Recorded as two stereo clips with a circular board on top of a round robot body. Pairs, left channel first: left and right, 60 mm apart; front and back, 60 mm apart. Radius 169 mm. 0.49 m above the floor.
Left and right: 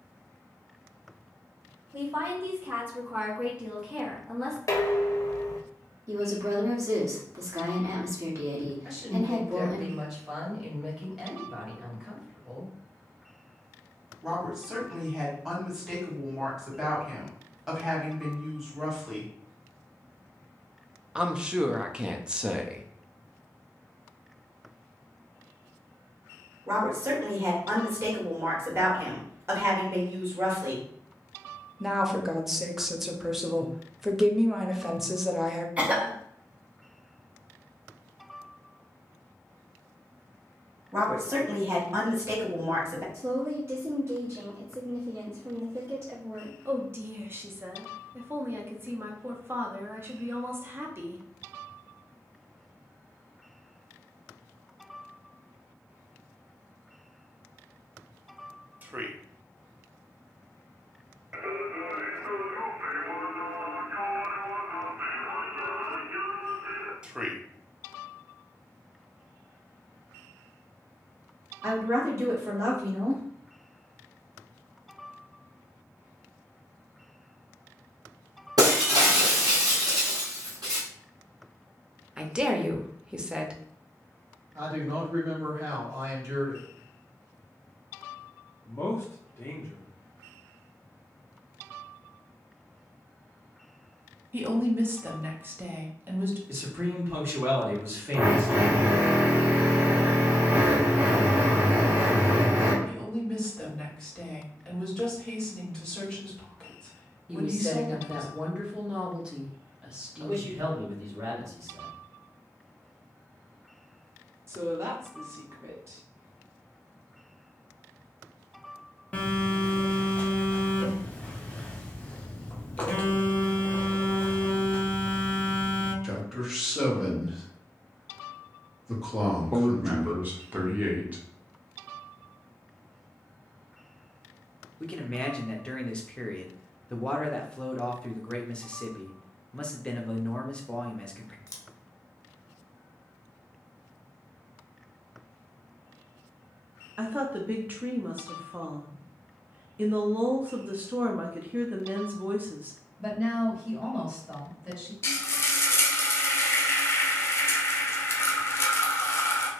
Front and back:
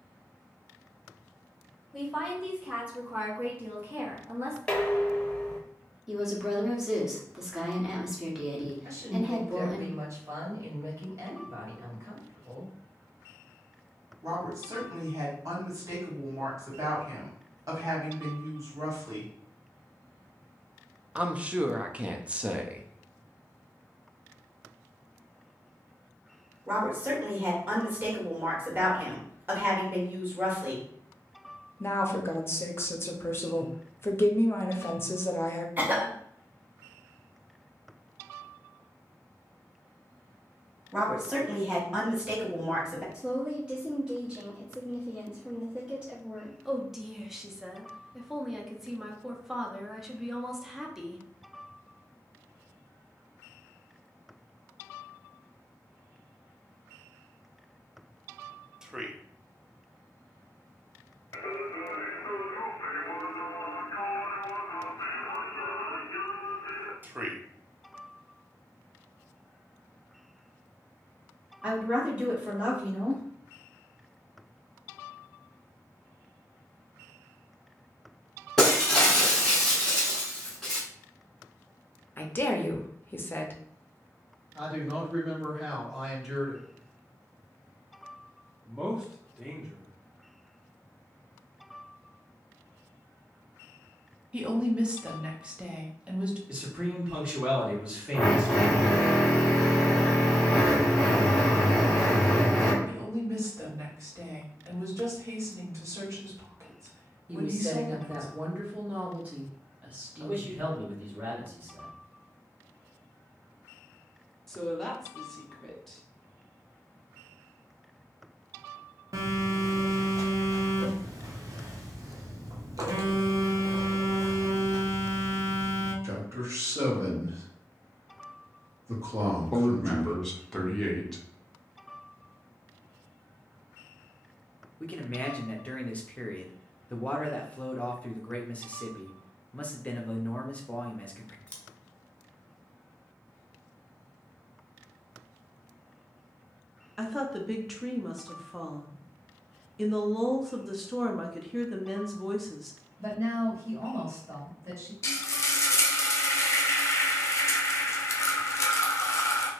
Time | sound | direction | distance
1.9 | a woman speaking | 100° right | 1.8 m
4.7 | dishes clattering | 75° left | 0.9 m
6.1 | a woman speaking | 100° right | 1.4 m
8.8 | a woman speaking | 175° right | 1.9 m
14.2 | a woman speaking | 175° right | 1.8 m
21.1 | a woman speaking | 145° right | 0.7 m
26.7 | a woman speaking | 130° right | 2.0 m
31.8 | a woman speaking | 10° right | 0.8 m
35.8 | a cough | 145° right | 1.2 m
40.9 | a woman speaking | 105° right | 1.9 m
43.1 | a woman speaking | 110° right | 1.2 m
46.6 | a woman speaking | 100° right | 0.9 m
58.8 | a man speaking | 110° right | 0.7 m
61.3 | singing | 30° right | 0.8 m
67.0 | a man speaking | 155° right | 0.8 m
71.6 | a woman speaking | 115° right | 2.0 m
78.6 | breaking glass | 80° right | 0.6 m
82.2 | a woman speaking | 25° right | 0.8 m
84.5 | a man speaking | 95° right | 1.7 m
88.7 | a man speaking | 105° left | 0.8 m
94.3 | a woman speaking | 115° right | 1.0 m
96.5 | a man speaking | 115° right | 1.7 m
98.2 | a drill | 80° right | 1.4 m
102.8 | a woman speaking | 165° left | 1.9 m
107.3 | a woman speaking | 150° right | 1.2 m
110.2 | a man speaking | 125° right | 1.9 m
114.5 | a woman speaking | 80° right | 1.3 m
119.1 | a phone buzzing | 155° left | 0.6 m
126.0 | a man speaking | 175° right | 1.4 m
129.5 | a man speaking | 80° right | 1.2 m
134.8 | a man speaking | 35° left | 0.8 m
141.5 | scissors | 70° left | 0.7 m
147.0 | a woman speaking | 90° right | 0.7 m
153.0 | a woman speaking | 160° right | 1.9 m
155.0 | frying | 45° left | 0.5 m